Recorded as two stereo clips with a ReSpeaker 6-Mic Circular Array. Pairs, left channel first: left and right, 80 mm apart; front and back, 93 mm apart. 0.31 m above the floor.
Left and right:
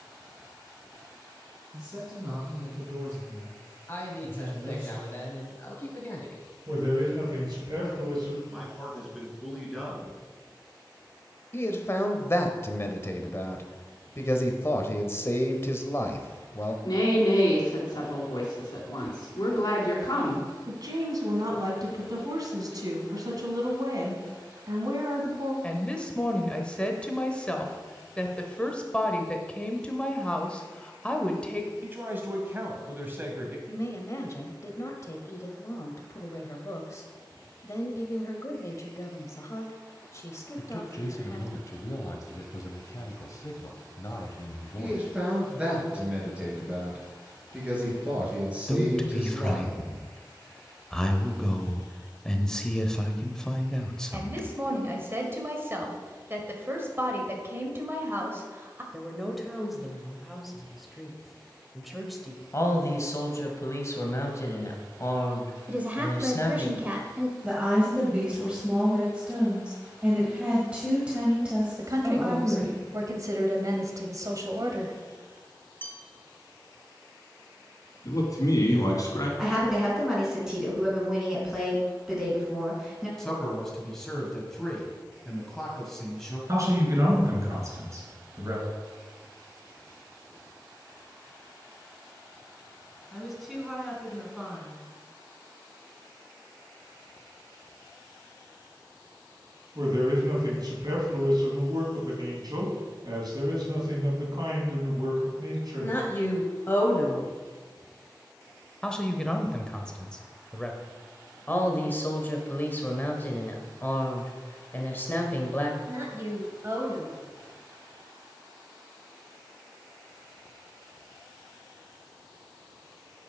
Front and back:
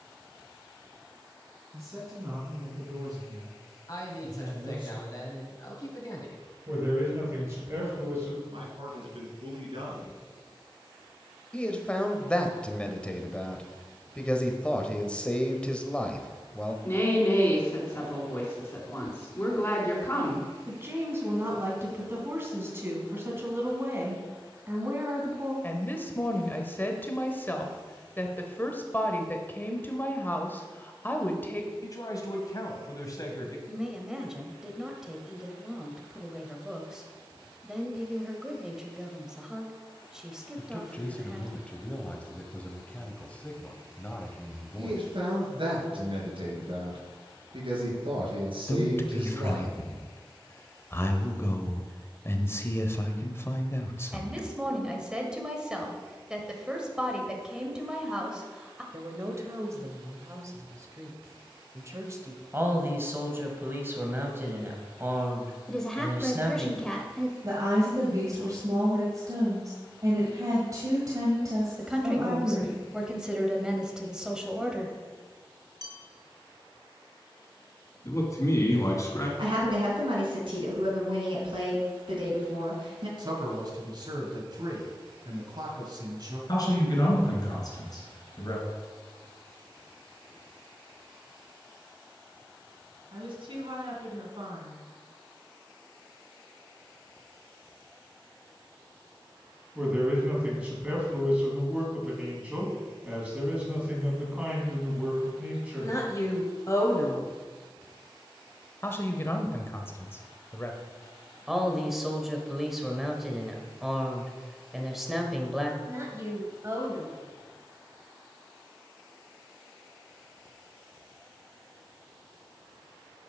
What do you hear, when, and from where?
1.7 s a man speaking: 120° right, 3 m; by 4.9 s 150° right, 4 m
3.9 s a man speaking: 35° left, 2 m
6.7 s a man speaking: 120° right, 4.5 m
8.5 s a man speaking: 175° right, 3 m
11.5 s a man speaking: 70° left, 1.0 m
16.8 s a woman speaking: 55° left, 3 m
20.7 s a woman speaking: 120° right, 2 m
25.6 s a woman speaking: 30° left, 1.0 m
31.8 s a man speaking: 35° right, 1.9 m
33.7 s a woman speaking: 100° left, 1.2 m
40.6 s a man speaking: 70° left, 1.4 m
44.8 s a man speaking: 165° right, 4 m
48.7 s a man speaking: 15° left, 1.0 m
54.1 s a woman speaking: 105° right, 1.6 m
58.9 s a woman speaking: straight behind, 1.4 m
62.5 s a man speaking: 125° left, 1.6 m
65.7 s a woman speaking: 75° right, 0.9 m
67.4 s a woman speaking: 160° right, 1.8 m
71.8 s a woman speaking: 100° right, 1.5 m
75.8 s a bell: 150° left, 1.4 m
78.0 s a man speaking: 50° left, 2.5 m
79.4 s a woman speaking: 175° right, 3.5 m
83.2 s a man speaking: 175° left, 2.0 m
86.5 s a man speaking: 40° right, 3.5 m
93.1 s a woman speaking: straight behind, 2.5 m
99.8 s a man speaking: 105° right, 3 m
105.8 s a woman speaking: 40° left, 2 m
108.8 s a man speaking: 20° left, 0.9 m
111.5 s a man speaking: 95° left, 1.3 m
115.8 s a woman speaking: 130° right, 2 m